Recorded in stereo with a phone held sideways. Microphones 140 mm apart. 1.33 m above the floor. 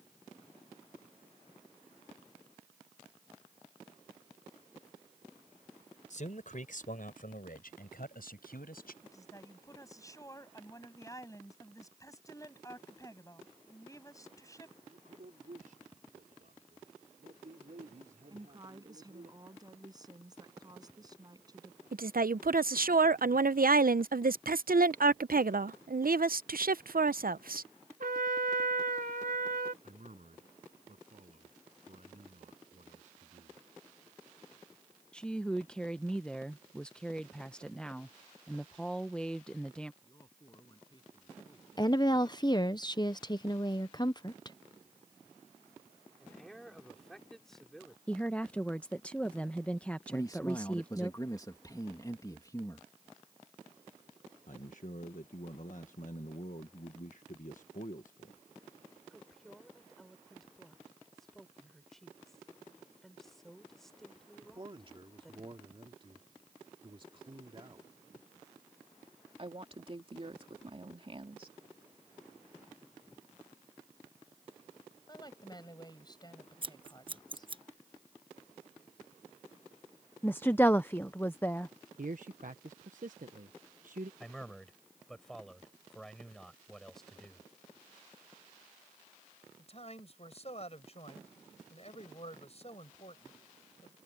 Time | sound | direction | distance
6.1 | a man speaking | 55° left (ahead or behind) | ?
9.0 | a woman speaking | 25° left (ahead or behind) | ?
14.9 | a man speaking | 65° right (ahead or behind) | ?
18.3 | a woman speaking | 25° right (ahead or behind) | ?
21.9 | a woman speaking | 85° right | ?
28.0 | a trumpet | 85° right | ?
29.8 | a man speaking | 60° right (ahead or behind) | ?
35.1 | a woman speaking | 5° left (ahead or behind) | ?
40.0 | a man speaking | 30° left (ahead or behind) | ?
41.8 | a woman speaking | 30° left (ahead or behind) | ?
46.2 | a man speaking | centre (ahead or behind) | ?
48.1 | a woman speaking | 10° left (ahead or behind) | ?
50.1 | a man speaking | 25° left (ahead or behind) | ?
54.5 | a man speaking | 65° left (ahead or behind) | ?
59.1 | a woman speaking | centre (ahead or behind) | ?
64.4 | a man speaking | 35° right (ahead or behind) | ?
69.4 | a woman speaking | 40° right (ahead or behind) | ?
75.1 | a woman speaking | 30° left (ahead or behind) | ?
76.6 | scissors | 35° right (ahead or behind) | ?
80.2 | a woman speaking | 15° left (ahead or behind) | ?
82.0 | a man speaking | 65° right (ahead or behind) | ?
84.2 | a man speaking | 5° left (ahead or behind) | ?
89.6 | a man speaking | 45° left (ahead or behind) | ?